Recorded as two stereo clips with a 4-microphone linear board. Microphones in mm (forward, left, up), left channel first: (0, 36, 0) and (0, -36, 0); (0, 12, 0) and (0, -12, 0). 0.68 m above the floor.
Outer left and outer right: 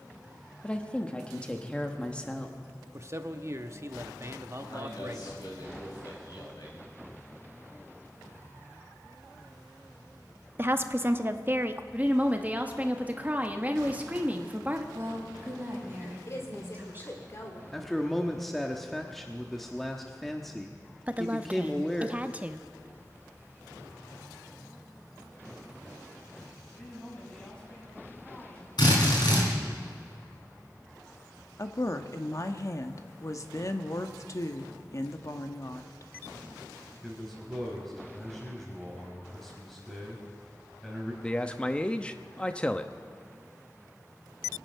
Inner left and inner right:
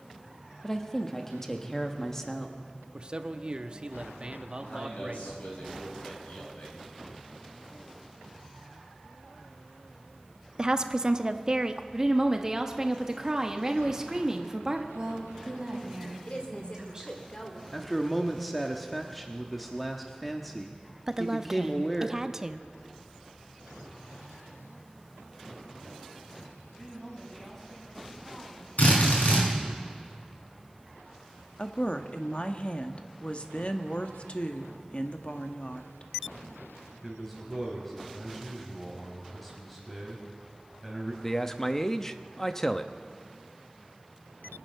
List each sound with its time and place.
0.6 s a woman speaking: 15° left (ahead or behind), 1.2 m
2.9 s a man speaking: 40° right (ahead or behind), 0.8 m
4.6 s a man speaking: 65° left (ahead or behind), 5 m
10.6 s a woman speaking: 30° right (ahead or behind), 0.8 m
11.9 s a woman speaking: 20° right (ahead or behind), 1.0 m
14.9 s a woman speaking: 30° right (ahead or behind), 4.5 m
16.3 s a woman speaking: 40° left (ahead or behind), 2.0 m
17.7 s a man speaking: 5° left (ahead or behind), 1.0 m
21.1 s a woman speaking: 20° right (ahead or behind), 0.5 m
26.7 s a woman speaking: 20° left (ahead or behind), 6 m
28.8 s a drill: 75° left (ahead or behind), 5 m
31.6 s a woman speaking: 45° left (ahead or behind), 0.9 m
37.0 s a man speaking: 5° left (ahead or behind), 5 m
41.2 s a man speaking: 15° left (ahead or behind), 0.6 m